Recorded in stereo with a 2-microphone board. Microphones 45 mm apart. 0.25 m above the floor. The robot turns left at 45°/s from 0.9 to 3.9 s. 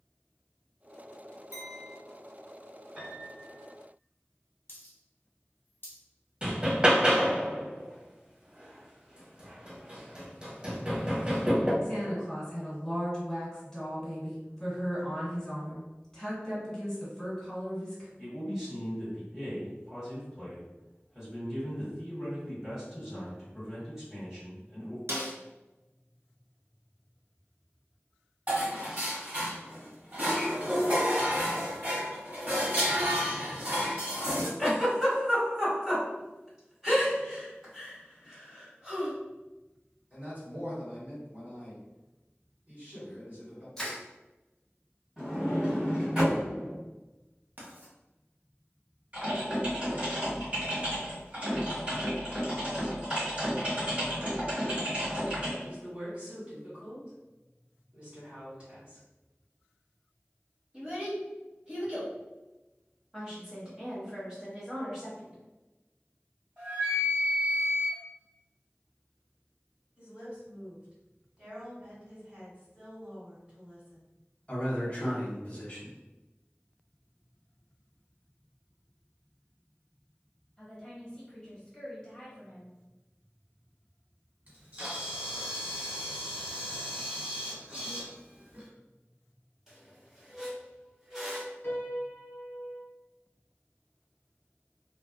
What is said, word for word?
Santa Claus had a large wax doll baby for her on his arm, tucked up against the fur collar of his coat. It will be seen that the A, positive play, has been given the theoretically best design to prevent expansion and over... And that's more than I meant when I... He shivered as if about... Is the work so difficult, Mister Howell-Tesk? You ready? Here we go. I should say to Anne first and His Honor second. His lips moved. Darrell bent his head still lower to listen. A rather trying position. How the tiny sea creatures scurried to hide from him.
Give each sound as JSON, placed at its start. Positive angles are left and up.
{"t": 1.5, "sound": "a clink", "side_deg": -60, "distance_m": 1.2}
{"t": 3.0, "sound": "a piano", "azimuth_deg": -20, "distance_m": 1.6}
{"t": 4.7, "sound": "a dropped coin", "side_deg": 55, "distance_m": 0.7}
{"t": 6.4, "sound": "hammering", "side_deg": -25, "distance_m": 0.7}
{"t": 11.8, "sound": "a woman speaking", "side_deg": 10, "distance_m": 1.9}
{"t": 18.2, "sound": "a man speaking", "side_deg": -10, "distance_m": 1.5}
{"t": 25.1, "sound": "a snare drum", "side_deg": -70, "distance_m": 0.5}
{"t": 28.5, "sound": "dishes clattering", "side_deg": -35, "distance_m": 1.4}
{"t": 34.6, "sound": "a giggle", "side_deg": -5, "distance_m": 1.5}
{"t": 40.1, "sound": "a man speaking", "side_deg": -35, "distance_m": 1.4}
{"t": 43.8, "sound": "crushing", "side_deg": 10, "distance_m": 1.9}
{"t": 45.2, "sound": "a sliding door", "side_deg": -20, "distance_m": 1.9}
{"t": 47.6, "sound": "writing", "side_deg": -45, "distance_m": 0.8}
{"t": 49.1, "sound": "typing on a keyboard", "side_deg": -30, "distance_m": 1.5}
{"t": 55.6, "sound": "a woman speaking", "side_deg": -30, "distance_m": 1.4}
{"t": 60.7, "sound": "a child speaking", "side_deg": -20, "distance_m": 1.0}
{"t": 63.1, "sound": "a woman speaking", "side_deg": -15, "distance_m": 1.0}
{"t": 66.6, "sound": "a flute", "side_deg": -20, "distance_m": 1.6}
{"t": 70.0, "sound": "a woman speaking", "side_deg": -30, "distance_m": 1.9}
{"t": 74.5, "sound": "a man speaking", "side_deg": 30, "distance_m": 1.0}
{"t": 80.6, "sound": "a woman speaking", "side_deg": 20, "distance_m": 0.9}
{"t": 84.5, "sound": "a camera shutter", "side_deg": -30, "distance_m": 1.2}
{"t": 89.7, "sound": "a squeak", "side_deg": -5, "distance_m": 0.9}
{"t": 91.6, "sound": "a piano", "side_deg": 45, "distance_m": 1.0}